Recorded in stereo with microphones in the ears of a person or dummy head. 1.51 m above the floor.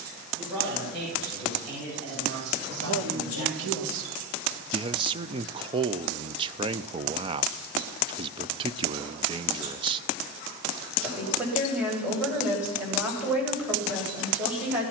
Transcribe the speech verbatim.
He brought in papers to be painted and He had a certain cold and tranquil laugh. It was particularly dangerous. They put their hands over her lips and locked away her protest until she had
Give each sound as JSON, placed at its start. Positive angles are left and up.
{"t": 0.4, "sound": "a man speaking", "side_deg": -25, "distance_m": 8.5}
{"t": 2.7, "sound": "a man speaking", "side_deg": -70, "distance_m": 3.0}
{"t": 4.7, "sound": "a man speaking", "side_deg": -25, "distance_m": 0.6}
{"t": 11.0, "sound": "a woman speaking", "side_deg": -5, "distance_m": 6.0}